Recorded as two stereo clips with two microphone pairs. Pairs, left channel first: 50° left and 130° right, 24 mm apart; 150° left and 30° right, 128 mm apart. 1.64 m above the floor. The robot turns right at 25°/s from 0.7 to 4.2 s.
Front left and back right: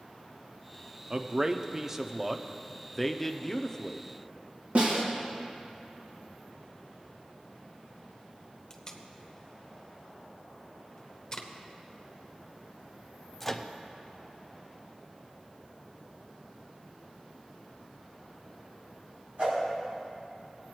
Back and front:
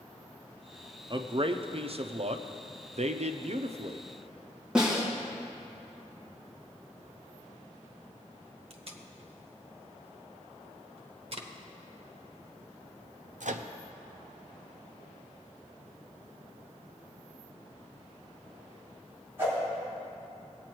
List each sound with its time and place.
1.1 s a man speaking: 80° right, 0.6 m; by 4.0 s 5° right, 0.6 m
4.8 s a snare drum: 115° right, 2.5 m
8.7 s tape being pulled: 5° right, 0.9 m
13.4 s a microwave: 30° right, 0.5 m
19.4 s a whoosh: 105° right, 4.5 m